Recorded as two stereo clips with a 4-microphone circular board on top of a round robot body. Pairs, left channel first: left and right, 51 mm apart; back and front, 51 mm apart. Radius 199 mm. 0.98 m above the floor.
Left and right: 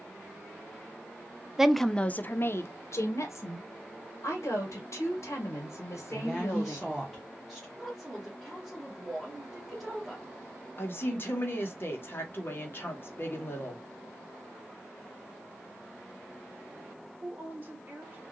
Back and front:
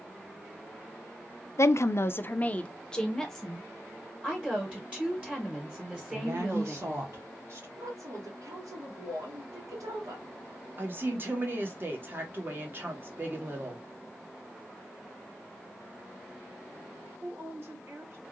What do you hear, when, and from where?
1.6 s a woman speaking: 170° right, 0.5 m; by 3.7 s 95° left, 1.1 m
4.2 s a woman speaking: 70° left, 1.4 m
6.1 s a woman speaking: straight ahead, 1.2 m
7.8 s a woman speaking: 5° left, 1.8 m
10.8 s a woman speaking: 50° left, 1.3 m
17.2 s a woman speaking: 40° right, 1.7 m